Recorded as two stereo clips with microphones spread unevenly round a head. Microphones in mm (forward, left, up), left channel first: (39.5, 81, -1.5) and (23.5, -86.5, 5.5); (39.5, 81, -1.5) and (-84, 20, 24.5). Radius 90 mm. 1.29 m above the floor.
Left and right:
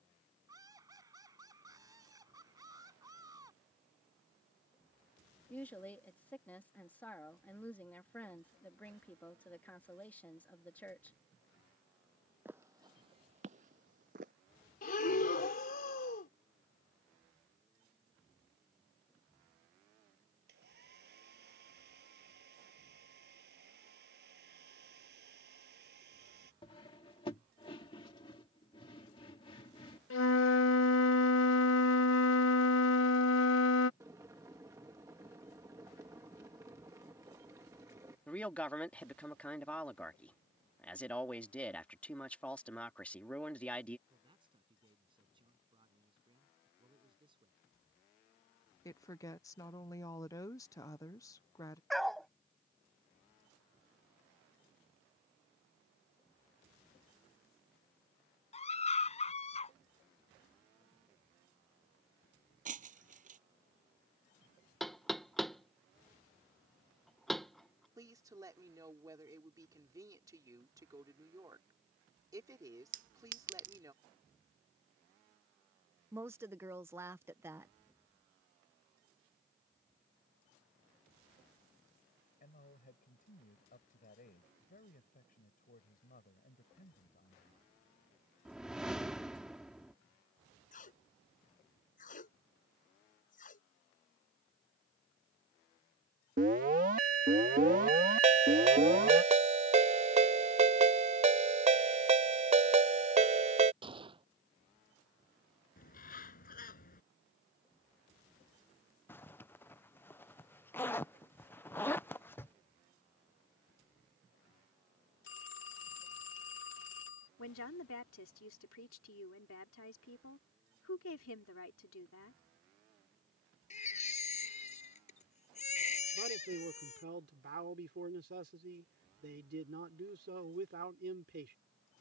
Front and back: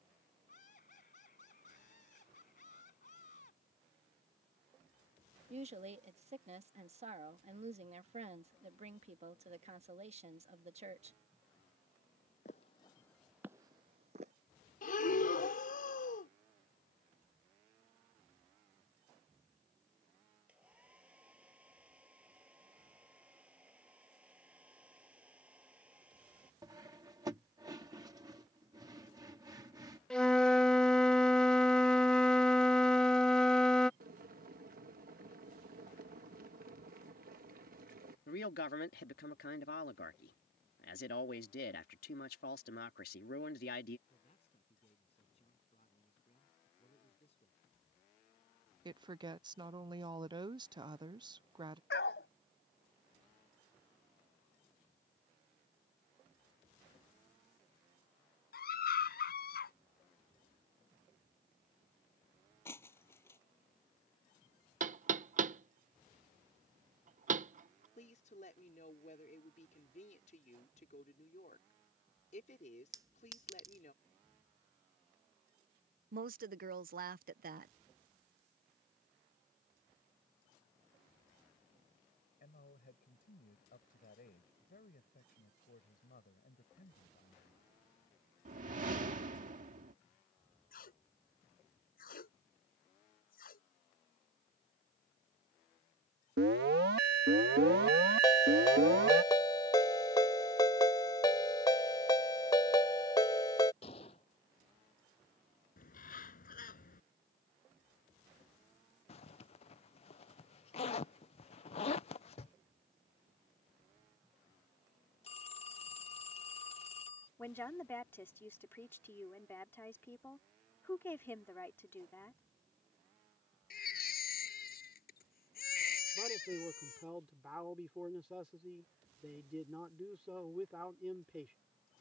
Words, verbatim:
Usually it's sickness and sorrow and losing their friends that bring people to the consolations of the church. The real government had become a kind of oligarchy, as it always did after too much false democracy ruined the idea. It forgets not only all it owes to others, gratitude. Please to let me know whether it would be convenient to you to go to New York. If it is, please let me know. Most of the girls laughed at that. Emo had continued up to that age very affectionate toward his mother and dependent on her. When John the Baptist used to preach to you and baptize people, who gave him the right to do that? But if they were compelled to bow before necessity, they did not do so without impatience.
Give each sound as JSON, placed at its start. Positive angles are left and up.
{"t": 0.5, "sound": "laughter", "azimuth_deg": -25}
{"t": 5.5, "sound": "a woman speaking", "azimuth_deg": 165}
{"t": 12.4, "sound": "footsteps", "azimuth_deg": -20}
{"t": 14.8, "sound": "breathing", "azimuth_deg": 50}
{"t": 20.5, "sound": "a hair dryer", "azimuth_deg": -70}
{"t": 26.6, "sound": "cutlery clinking", "azimuth_deg": 150}
{"t": 30.1, "sound": "a flute", "azimuth_deg": 110}
{"t": 34.0, "sound": "boiling", "azimuth_deg": -170}
{"t": 38.3, "sound": "a man speaking", "azimuth_deg": 0}
{"t": 44.1, "sound": "a man speaking", "azimuth_deg": -35}
{"t": 48.9, "sound": "a woman speaking", "azimuth_deg": 150}
{"t": 51.9, "sound": "a dog barking", "azimuth_deg": -5}
{"t": 58.5, "sound": "a scream", "azimuth_deg": 30}
{"t": 62.6, "sound": "breaking glass", "azimuth_deg": -55}
{"t": 64.8, "sound": "knocking", "azimuth_deg": 175}
{"t": 68.0, "sound": "a woman speaking", "azimuth_deg": -25}
{"t": 72.9, "sound": "a clink", "azimuth_deg": -100}
{"t": 76.1, "sound": "a woman speaking", "azimuth_deg": -175}
{"t": 82.4, "sound": "a man speaking", "azimuth_deg": 45}
{"t": 88.5, "sound": "a whoosh", "azimuth_deg": 180}
{"t": 90.7, "sound": "tape being pulled", "azimuth_deg": 40}
{"t": 96.4, "sound": "an alarm", "azimuth_deg": -145}
{"t": 98.2, "sound": "a ringtone", "azimuth_deg": -45}
{"t": 103.8, "sound": "a gunshot", "azimuth_deg": -35}
{"t": 105.8, "sound": "a bird", "azimuth_deg": 45}
{"t": 109.1, "sound": "a zipper", "azimuth_deg": 10}
{"t": 115.2, "sound": "a phone ringing", "azimuth_deg": 70}
{"t": 117.4, "sound": "a woman speaking", "azimuth_deg": 100}
{"t": 123.7, "sound": "a baby crying", "azimuth_deg": 35}
{"t": 126.2, "sound": "a man speaking", "azimuth_deg": -70}